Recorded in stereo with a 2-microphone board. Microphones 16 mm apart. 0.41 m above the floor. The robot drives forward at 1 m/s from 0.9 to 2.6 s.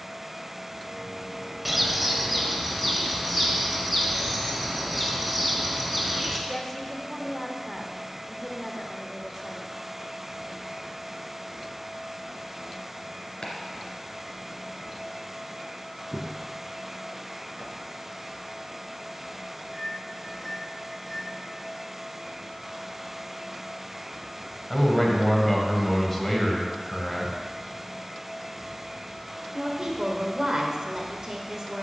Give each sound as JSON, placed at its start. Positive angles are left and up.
{"t": 1.6, "sound": "a bird", "side_deg": -15, "distance_m": 0.7}
{"t": 6.5, "sound": "a woman speaking", "side_deg": 20, "distance_m": 1.2}
{"t": 13.4, "sound": "chopping", "side_deg": 65, "distance_m": 2.0}
{"t": 19.7, "sound": "a microwave", "side_deg": -15, "distance_m": 3.0}
{"t": 24.7, "sound": "a man speaking", "side_deg": 15, "distance_m": 2.0}
{"t": 29.5, "sound": "a woman speaking", "side_deg": -40, "distance_m": 1.6}